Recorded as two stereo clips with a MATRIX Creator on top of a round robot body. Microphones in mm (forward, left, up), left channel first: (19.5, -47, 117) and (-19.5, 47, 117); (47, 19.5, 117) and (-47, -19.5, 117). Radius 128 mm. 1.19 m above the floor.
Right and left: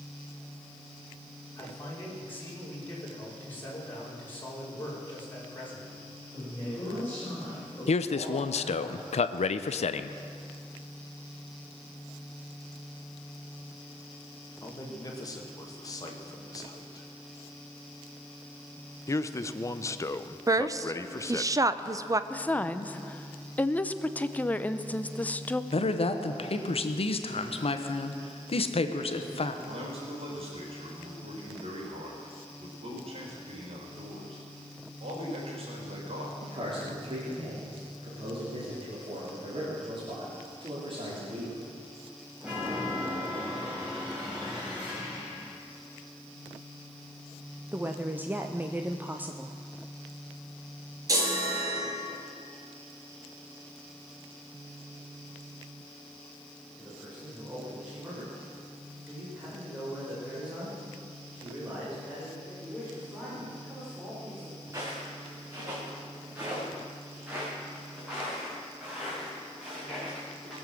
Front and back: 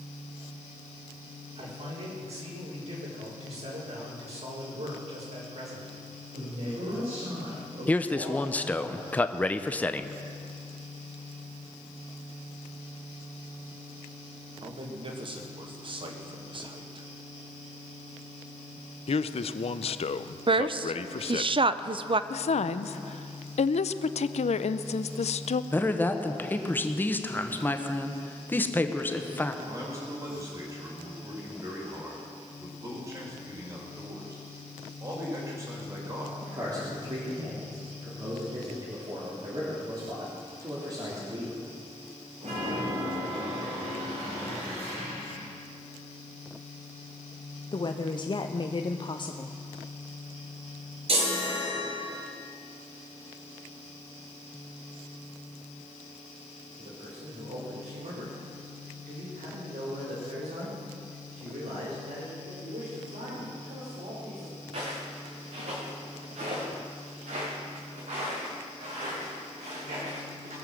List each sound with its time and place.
1.6 s a man speaking: 140° right, 4.5 m
6.3 s a man speaking: 140° right, 6 m
7.9 s a man speaking: 55° right, 0.5 m
14.6 s a man speaking: 120° right, 2.0 m
19.1 s a man speaking: 5° right, 0.6 m
20.5 s a woman speaking: 170° left, 0.7 m
22.3 s a woman speaking: 10° left, 0.6 m
25.7 s a woman speaking: 50° right, 1.2 m
29.6 s a man speaking: 140° left, 4.5 m
36.4 s a man speaking: 150° left, 3.5 m
42.4 s a chime: 170° right, 6 m
47.7 s a woman speaking: 45° left, 0.8 m
51.1 s a chime: 170° left, 6 m
56.8 s a man speaking: 170° right, 4 m
62.5 s a man speaking: 155° right, 4 m
64.7 s footsteps: 175° left, 5 m; by 70.5 s 155° right, 6.5 m